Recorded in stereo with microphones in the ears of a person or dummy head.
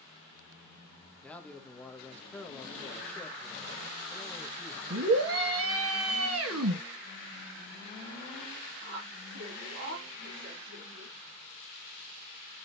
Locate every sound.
1.2 s a man speaking: 10° left (ahead or behind), 1.4 m
4.9 s a scream: 75° right (ahead or behind), 1.8 m
8.8 s a woman speaking: 70° right (ahead or behind), 3.5 m